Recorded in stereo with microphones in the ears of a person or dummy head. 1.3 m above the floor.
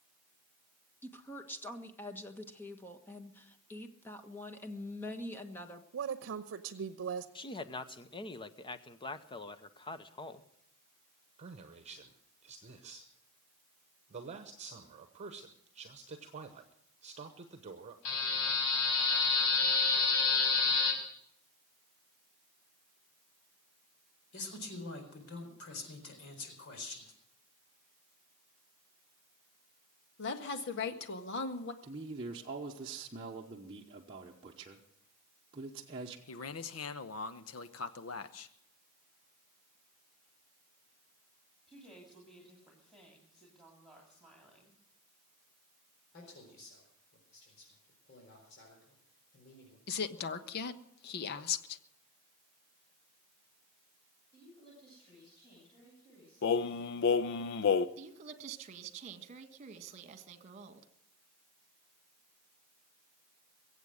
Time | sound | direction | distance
1.0 | a woman speaking | 10° left (ahead or behind) | 1.5 m
5.9 | a woman speaking | 80° right | 0.8 m
7.3 | a man speaking | 25° left (ahead or behind) | 0.7 m
11.4 | a man speaking | 35° right (ahead or behind) | 0.9 m
18.1 | a buzzer | 80° left | 4.5 m
24.3 | a man speaking | 75° left (ahead or behind) | 4.5 m
30.2 | a woman speaking | 70° left (ahead or behind) | 1.5 m
31.8 | a man speaking | 30° right (ahead or behind) | 0.9 m
36.3 | a man speaking | 80° left | 1.0 m
41.7 | a woman speaking | centre (ahead or behind) | 2.5 m
46.1 | a man speaking | 65° left (ahead or behind) | 4 m
49.9 | a woman speaking | 60° left (ahead or behind) | 1.0 m
54.3 | a woman speaking | 25° left (ahead or behind) | 9 m
56.4 | singing | 70° left (ahead or behind) | 0.7 m
58.0 | a woman speaking | 40° right (ahead or behind) | 1.5 m